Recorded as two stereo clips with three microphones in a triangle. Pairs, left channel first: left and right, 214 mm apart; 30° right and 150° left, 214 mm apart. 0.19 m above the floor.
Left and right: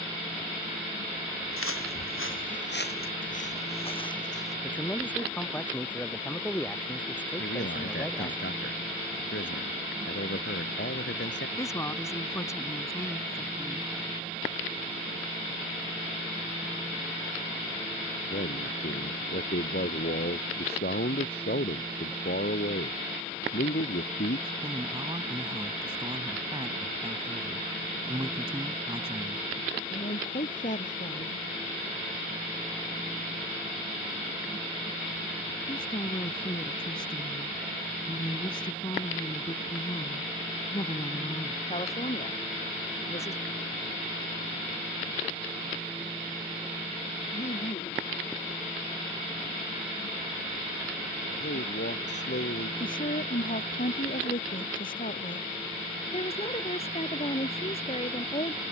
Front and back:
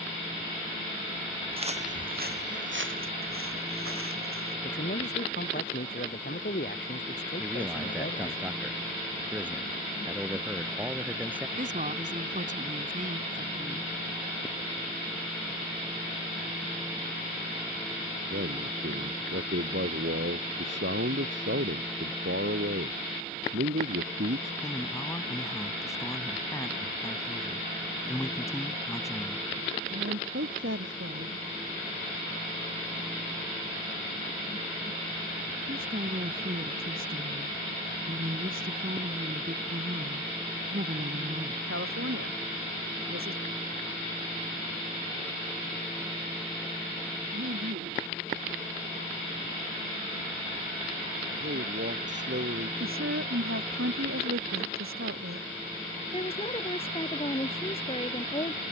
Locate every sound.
1.5 s footsteps: 85° left; by 4.5 s 165° left
4.6 s a man speaking: 5° left
7.4 s a man speaking: 70° left
11.6 s a woman speaking: 155° left
18.3 s a man speaking: 130° left
24.6 s a man speaking: 85° right
29.9 s a woman speaking: 140° left
35.7 s a woman speaking: 145° left
41.7 s a woman speaking: 150° left
47.3 s laughter: 145° left
51.4 s a man speaking: 120° left
52.8 s a woman speaking: 140° left
56.1 s a woman speaking: 30° left